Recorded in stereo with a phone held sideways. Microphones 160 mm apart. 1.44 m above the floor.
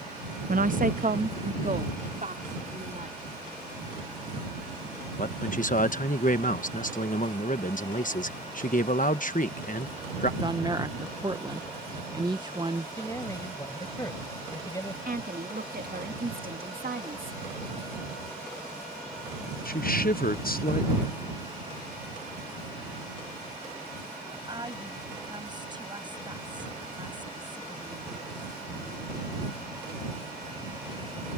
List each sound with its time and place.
0.5 s a woman speaking: 60° right (ahead or behind); by 3.2 s 50° right (ahead or behind)
5.2 s a man speaking: 55° left (ahead or behind)
10.4 s a woman speaking: 25° right (ahead or behind)
13.0 s a man speaking: 20° left (ahead or behind)
15.1 s a woman speaking: 65° right (ahead or behind)
19.6 s a woman speaking: 65° left (ahead or behind)
24.3 s a woman speaking: 30° right (ahead or behind)